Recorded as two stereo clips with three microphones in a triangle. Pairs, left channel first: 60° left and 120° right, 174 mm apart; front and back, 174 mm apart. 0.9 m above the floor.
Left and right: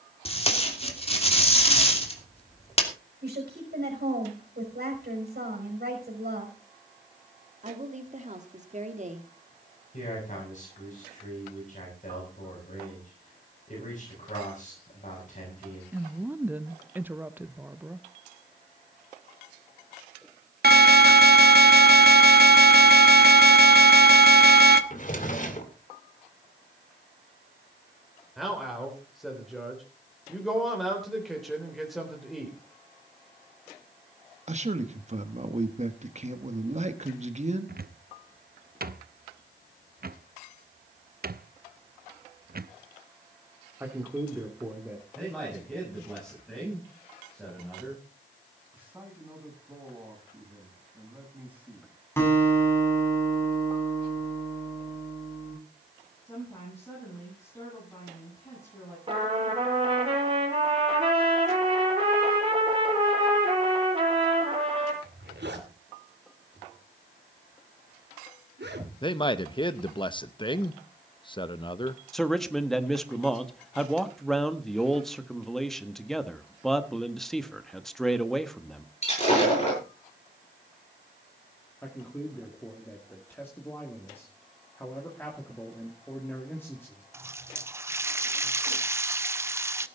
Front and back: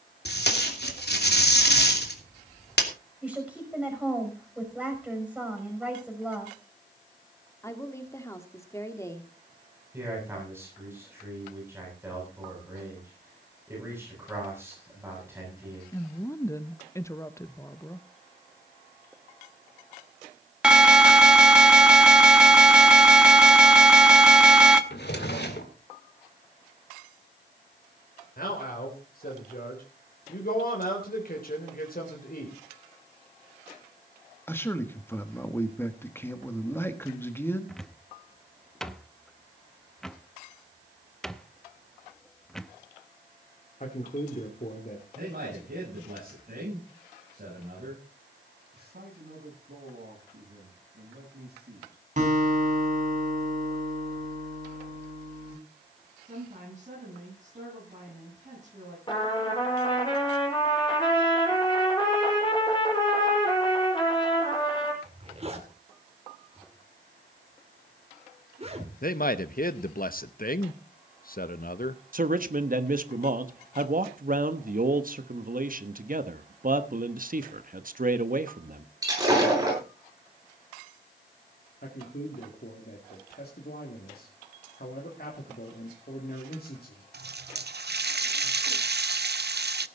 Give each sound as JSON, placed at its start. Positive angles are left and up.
{"t": 0.2, "sound": "tape being pulled", "azimuth_deg": 5, "distance_m": 2.5}
{"t": 3.2, "sound": "a woman speaking", "azimuth_deg": -95, "distance_m": 5.0}
{"t": 7.6, "sound": "a woman speaking", "azimuth_deg": -75, "distance_m": 2.0}
{"t": 9.9, "sound": "a man speaking", "azimuth_deg": 105, "distance_m": 8.0}
{"t": 15.9, "sound": "a woman speaking", "azimuth_deg": -50, "distance_m": 0.7}
{"t": 20.6, "sound": "an alarm", "azimuth_deg": -95, "distance_m": 1.2}
{"t": 24.9, "sound": "a drawer", "azimuth_deg": 15, "distance_m": 2.0}
{"t": 28.4, "sound": "a man speaking", "azimuth_deg": -30, "distance_m": 3.0}
{"t": 34.5, "sound": "a man speaking", "azimuth_deg": -75, "distance_m": 1.7}
{"t": 37.7, "sound": "a cupboard door", "azimuth_deg": -85, "distance_m": 0.6}
{"t": 43.8, "sound": "a man speaking", "azimuth_deg": -40, "distance_m": 2.5}
{"t": 45.1, "sound": "a man speaking", "azimuth_deg": 150, "distance_m": 8.0}
{"t": 48.7, "sound": "a man speaking", "azimuth_deg": 160, "distance_m": 8.5}
{"t": 52.2, "sound": "a guitar", "azimuth_deg": 135, "distance_m": 7.0}
{"t": 56.2, "sound": "a woman speaking", "azimuth_deg": 135, "distance_m": 9.0}
{"t": 59.1, "sound": "a trumpet", "azimuth_deg": -60, "distance_m": 5.0}
{"t": 65.0, "sound": "a zipper", "azimuth_deg": -125, "distance_m": 2.5}
{"t": 69.0, "sound": "a man speaking", "azimuth_deg": 5, "distance_m": 0.8}
{"t": 72.1, "sound": "a man speaking", "azimuth_deg": 150, "distance_m": 1.2}
{"t": 79.0, "sound": "breaking glass", "azimuth_deg": 115, "distance_m": 9.5}
{"t": 81.8, "sound": "a man speaking", "azimuth_deg": -15, "distance_m": 2.5}
{"t": 87.1, "sound": "a running tap", "azimuth_deg": 165, "distance_m": 0.6}